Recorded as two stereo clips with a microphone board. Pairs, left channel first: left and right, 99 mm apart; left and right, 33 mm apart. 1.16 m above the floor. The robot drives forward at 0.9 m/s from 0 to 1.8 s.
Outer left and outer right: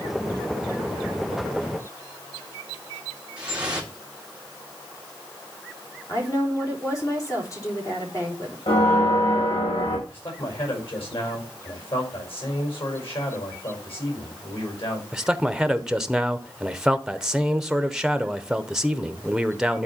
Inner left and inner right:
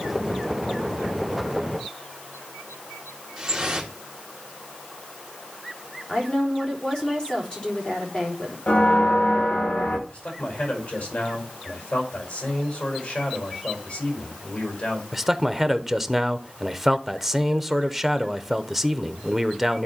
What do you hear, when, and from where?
3.4 s dripping: 10° right (ahead or behind), 2.5 m
6.1 s a woman speaking: 35° left (ahead or behind), 3 m
8.7 s a bell: 80° left, 3 m
10.1 s a man speaking: 80° left, 5 m
15.1 s a man speaking: 5° right (ahead or behind), 0.7 m